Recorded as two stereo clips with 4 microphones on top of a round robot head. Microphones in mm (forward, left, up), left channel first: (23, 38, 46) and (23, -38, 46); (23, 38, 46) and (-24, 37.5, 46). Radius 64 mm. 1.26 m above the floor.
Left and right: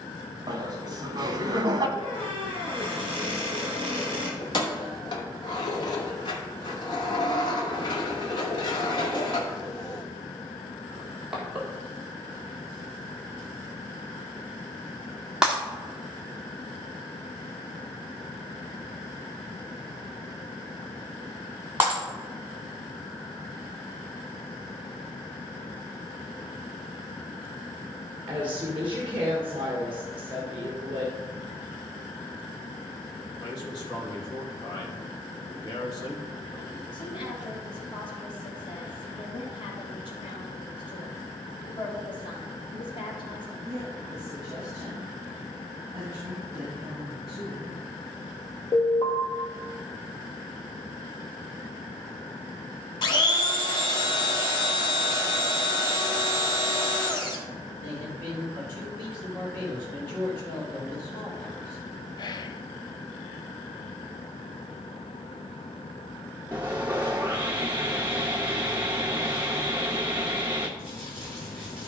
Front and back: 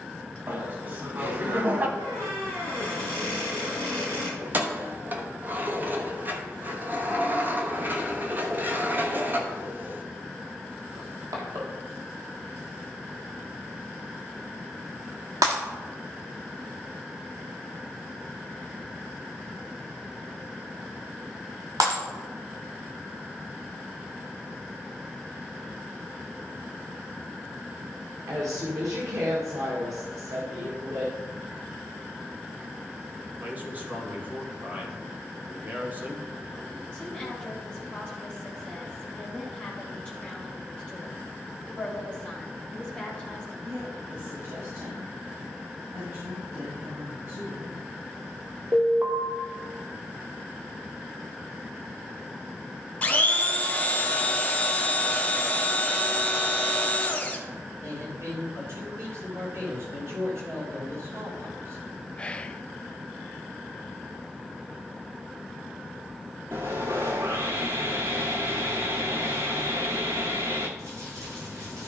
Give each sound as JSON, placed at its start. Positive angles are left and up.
{"t": 0.5, "sound": "laughter", "azimuth_deg": -125, "distance_m": 1.3}
{"t": 2.0, "sound": "a squeak", "azimuth_deg": -140, "distance_m": 3.5}
{"t": 4.4, "sound": "keys jangling", "azimuth_deg": 130, "distance_m": 1.0}
{"t": 11.0, "sound": "crushing", "azimuth_deg": -175, "distance_m": 1.8}
{"t": 15.4, "sound": "breaking glass", "azimuth_deg": -175, "distance_m": 1.2}
{"t": 21.8, "sound": "breaking glass", "azimuth_deg": -160, "distance_m": 1.7}
{"t": 28.3, "sound": "a woman speaking", "azimuth_deg": -160, "distance_m": 1.5}
{"t": 33.3, "sound": "a man speaking", "azimuth_deg": 130, "distance_m": 2.5}
{"t": 36.9, "sound": "a woman speaking", "azimuth_deg": 80, "distance_m": 2.5}
{"t": 43.6, "sound": "a woman speaking", "azimuth_deg": -145, "distance_m": 2.5}
{"t": 48.7, "sound": "an alarm", "azimuth_deg": 130, "distance_m": 1.6}
{"t": 53.0, "sound": "a blender", "azimuth_deg": 65, "distance_m": 1.1}
{"t": 57.8, "sound": "a man speaking", "azimuth_deg": 155, "distance_m": 3.5}
{"t": 62.2, "sound": "whispering", "azimuth_deg": 70, "distance_m": 0.7}
{"t": 66.5, "sound": "sawing", "azimuth_deg": -155, "distance_m": 0.6}
{"t": 70.8, "sound": "crumpling", "azimuth_deg": -175, "distance_m": 3.5}